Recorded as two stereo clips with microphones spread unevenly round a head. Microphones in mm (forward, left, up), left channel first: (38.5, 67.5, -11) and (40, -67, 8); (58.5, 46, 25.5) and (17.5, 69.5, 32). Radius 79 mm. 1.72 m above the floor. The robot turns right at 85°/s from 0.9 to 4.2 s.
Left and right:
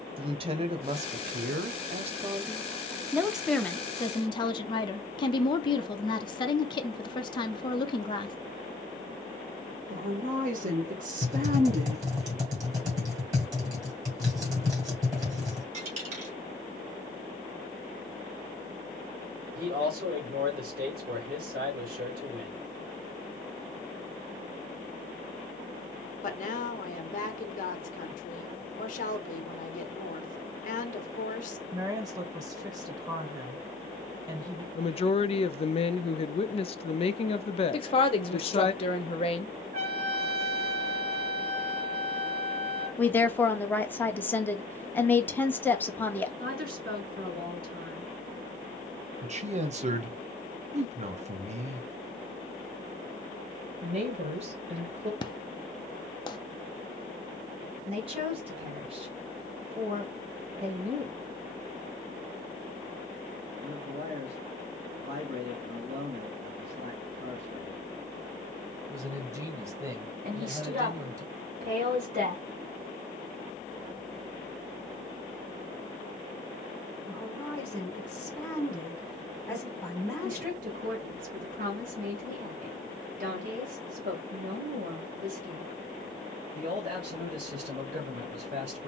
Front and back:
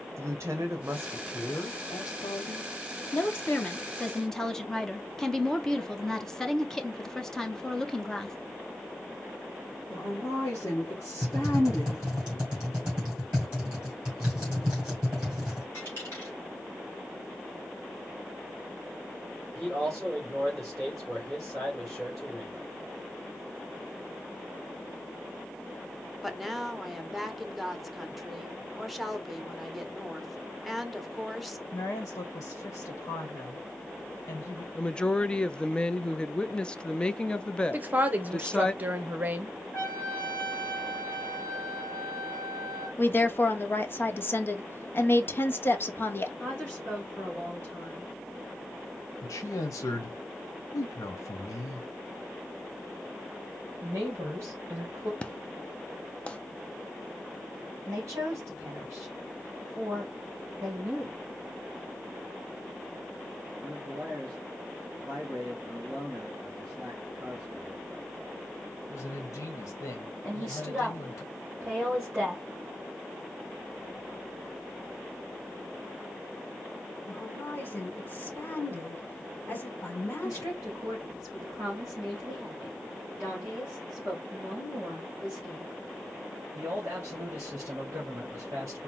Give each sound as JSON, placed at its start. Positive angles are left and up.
{"t": 0.2, "sound": "a woman speaking", "azimuth_deg": -145, "distance_m": 0.6}
{"t": 3.1, "sound": "a woman speaking", "azimuth_deg": -40, "distance_m": 0.7}
{"t": 9.9, "sound": "a woman speaking", "azimuth_deg": -105, "distance_m": 1.3}
{"t": 11.2, "sound": "typing on a keyboard", "azimuth_deg": -140, "distance_m": 2.0}
{"t": 15.7, "sound": "a dropped coin", "azimuth_deg": -110, "distance_m": 2.5}
{"t": 19.6, "sound": "a man speaking", "azimuth_deg": -120, "distance_m": 2.5}
{"t": 26.2, "sound": "a woman speaking", "azimuth_deg": 65, "distance_m": 1.1}
{"t": 31.7, "sound": "a woman speaking", "azimuth_deg": -20, "distance_m": 0.9}
{"t": 34.8, "sound": "a woman speaking", "azimuth_deg": 45, "distance_m": 0.5}
{"t": 37.7, "sound": "a woman speaking", "azimuth_deg": 135, "distance_m": 0.7}
{"t": 39.7, "sound": "a trumpet", "azimuth_deg": -110, "distance_m": 1.3}
{"t": 43.0, "sound": "a woman speaking", "azimuth_deg": 15, "distance_m": 0.9}
{"t": 46.4, "sound": "a woman speaking", "azimuth_deg": -105, "distance_m": 2.5}
{"t": 49.2, "sound": "a man speaking", "azimuth_deg": -50, "distance_m": 1.0}
{"t": 53.8, "sound": "a woman speaking", "azimuth_deg": -140, "distance_m": 1.6}
{"t": 55.2, "sound": "an explosion", "azimuth_deg": 35, "distance_m": 0.6}
{"t": 57.9, "sound": "a woman speaking", "azimuth_deg": -140, "distance_m": 1.8}
{"t": 63.6, "sound": "a man speaking", "azimuth_deg": -145, "distance_m": 2.0}
{"t": 68.9, "sound": "a man speaking", "azimuth_deg": -20, "distance_m": 1.0}
{"t": 70.2, "sound": "a woman speaking", "azimuth_deg": -130, "distance_m": 1.9}
{"t": 77.1, "sound": "a woman speaking", "azimuth_deg": 10, "distance_m": 1.4}
{"t": 80.2, "sound": "a woman speaking", "azimuth_deg": -130, "distance_m": 2.0}
{"t": 86.5, "sound": "a man speaking", "azimuth_deg": -145, "distance_m": 1.4}